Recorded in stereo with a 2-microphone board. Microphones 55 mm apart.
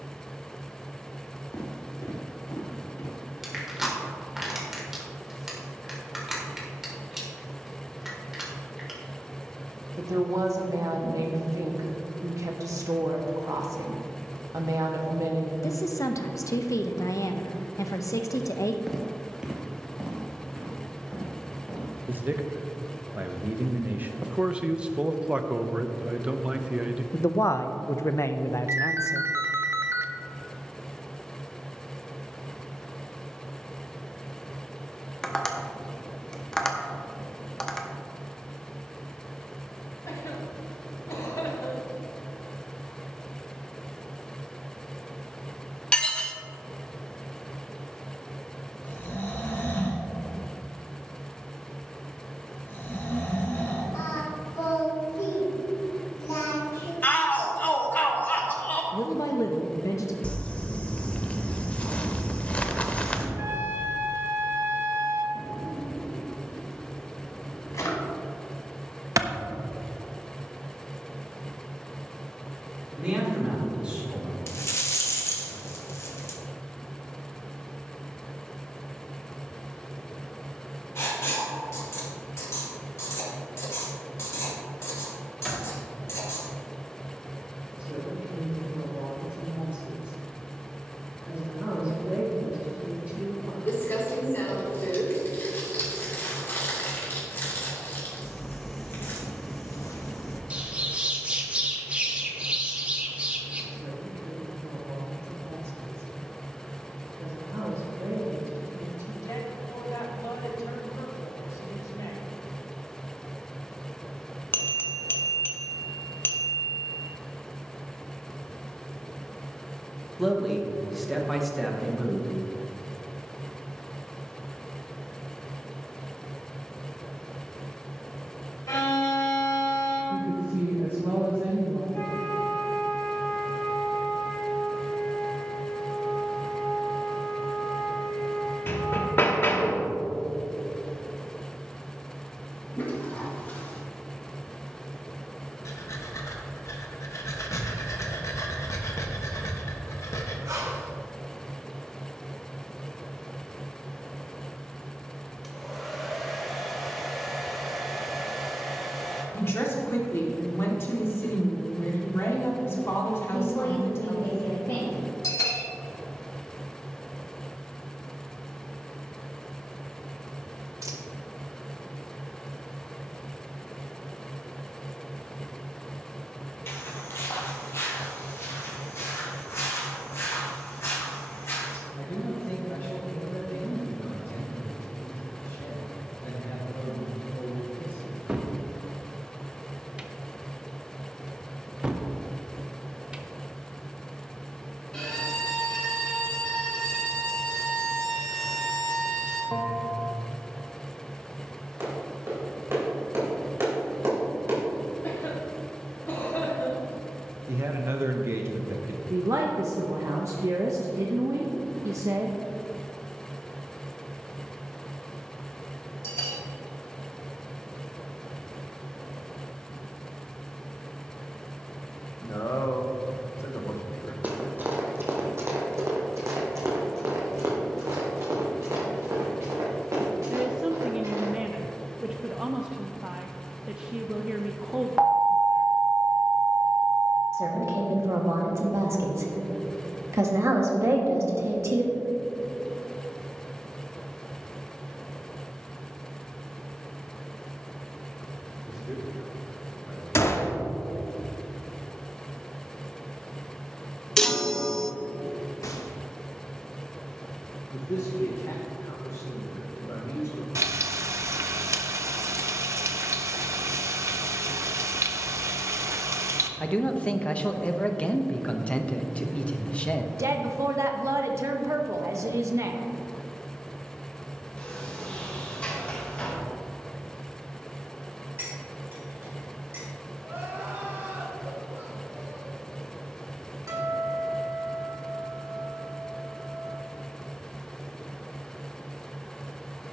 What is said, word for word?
But there was a man named Fink who kept a store at the crossing. A man of many... This is sometimes two feet in diameter, and from sixty to eighty... His victory, by leading the nation. Of course, he was full of pluck over it, but I don't like the idea. The why would remain without an answer. Little by little, identity. The aftermath of this storm. Disgusting sound of food. Slowly, step by step, they moved. He dressed quickly and went to his sitting room where he rang up his father's house on the telephone. He had another engagement that day. We like this little house, dearest, didn't we? He said. No, said the horse-maker. There is something in your manner which could almost imply that she will hear me coldly. Servant came in for our bonnets and baskets. Cousin Alice begged us to take two. With this, he attacked the copper cylinder and by means of a I do not think I shall ever again be contented to eat in the shed. Dead before that blood had turned purple, as it is now.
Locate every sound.
1.5 s footsteps: 60° left (ahead or behind), 2 m; by 3.2 s 75° left (ahead or behind), 4 m
3.4 s crushing: 5° right (ahead or behind), 2.5 m
10.0 s a woman speaking: 75° right (ahead or behind), 1.6 m
15.6 s a woman speaking: 70° left (ahead or behind), 0.7 m
18.9 s footsteps: centre (ahead or behind), 1.1 m; by 21.9 s 25° right (ahead or behind), 5 m
22.1 s a man speaking: 35° right (ahead or behind), 0.8 m
24.2 s a man speaking: 20° right (ahead or behind), 0.6 m
27.1 s a man speaking: 55° left (ahead or behind), 0.5 m
28.7 s a ringtone: 50° right (ahead or behind), 0.6 m
35.2 s tapping: 10° left (ahead or behind), 0.9 m
40.1 s a cough: 60° left (ahead or behind), 1.7 m
45.9 s dishes clattering: 15° left (ahead or behind), 0.7 m
48.8 s snoring: 35° left (ahead or behind), 1.8 m
53.9 s singing: 70° left (ahead or behind), 3 m
57.0 s a shout: 35° left (ahead or behind), 1.8 m
58.9 s a woman speaking: 70° left (ahead or behind), 0.6 m
60.2 s crumpling: 25° left (ahead or behind), 0.8 m
63.4 s a trumpet: 50° right (ahead or behind), 1.3 m
65.3 s a drawer: 65° left (ahead or behind), 1.9 m
69.2 s a clap: 85° right, 0.7 m
73.0 s a man speaking: 20° right (ahead or behind), 3.5 m
74.5 s a rattle: 50° left (ahead or behind), 1.2 m
81.0 s writing: 55° left (ahead or behind), 2.5 m
85.5 s a clap: 5° left (ahead or behind), 3.5 m
87.8 s a woman speaking: 25° right (ahead or behind), 3.5 m
93.7 s crumpling: 40° left (ahead or behind), 3 m
98.2 s crumpling: 65° left (ahead or behind), 1.2 m
100.5 s a bird: 25° right (ahead or behind), 1.2 m
103.7 s a woman speaking: 55° right (ahead or behind), 2.5 m
109.2 s a woman speaking: 75° left (ahead or behind), 2 m
114.5 s a bell: 40° left (ahead or behind), 0.8 m
120.2 s a man speaking: centre (ahead or behind), 1.4 m
128.7 s a violin: 80° left, 3.5 m
130.1 s a woman speaking: 35° right (ahead or behind), 1.2 m
131.9 s a flute: 35° left (ahead or behind), 3.5 m
138.7 s hammering: 40° left (ahead or behind), 1.0 m
142.8 s a toilet flushing: 35° left (ahead or behind), 2 m
145.7 s breathing: 65° left (ahead or behind), 1.3 m
150.4 s breathing: 80° right, 1.9 m
155.4 s a hair dryer: centre (ahead or behind), 2.0 m
159.3 s a woman speaking: 45° left (ahead or behind), 2 m
163.3 s a woman speaking: 55° left (ahead or behind), 1.8 m
165.2 s a bell: 80° left, 2.5 m
170.8 s a dropped coin: 70° right (ahead or behind), 1.0 m
176.7 s footsteps: 45° left (ahead or behind), 1.7 m; by 181.8 s 55° left (ahead or behind), 5 m
182.0 s a man speaking: 35° left (ahead or behind), 1.7 m
188.3 s a cupboard door: 15° right (ahead or behind), 0.7 m
194.9 s a violin: 15° left (ahead or behind), 3.5 m
199.5 s a bell: 20° left (ahead or behind), 0.9 m
201.8 s a clap: 55° right (ahead or behind), 3.5 m
205.0 s a cough: 40° left (ahead or behind), 2.5 m
207.5 s a man speaking: 50° right (ahead or behind), 0.7 m
209.1 s a woman speaking: 65° right (ahead or behind), 0.8 m
216.0 s a bell: 50° left (ahead or behind), 1.6 m
222.2 s a man speaking: 50° left (ahead or behind), 1.0 m
224.2 s running footsteps: 30° right (ahead or behind), 1.8 m; by 231.3 s 80° right, 5.5 m
230.3 s a woman speaking: 15° right (ahead or behind), 0.5 m
235.0 s an alarm: 20° right (ahead or behind), 2.0 m
237.3 s a woman speaking: 60° right (ahead or behind), 1.8 m
248.7 s a man speaking: 10° right (ahead or behind), 2.5 m
250.2 s a gunshot: 50° left (ahead or behind), 0.9 m
254.2 s a chime: 10° left (ahead or behind), 0.8 m
255.6 s a gunshot: 75° left (ahead or behind), 1.0 m
257.7 s a man speaking: 60° left (ahead or behind), 1.2 m
260.6 s frying: 55° right (ahead or behind), 0.7 m
266.6 s a man speaking: 25° left (ahead or behind), 0.8 m
270.2 s a woman speaking: 60° right (ahead or behind), 1.1 m
274.6 s a sliding door: 20° left (ahead or behind), 2.5 m
278.4 s cutlery clinking: 45° right (ahead or behind), 2.5 m
280.2 s crying: 45° right (ahead or behind), 1.9 m
283.7 s a guitar: 80° right, 2.5 m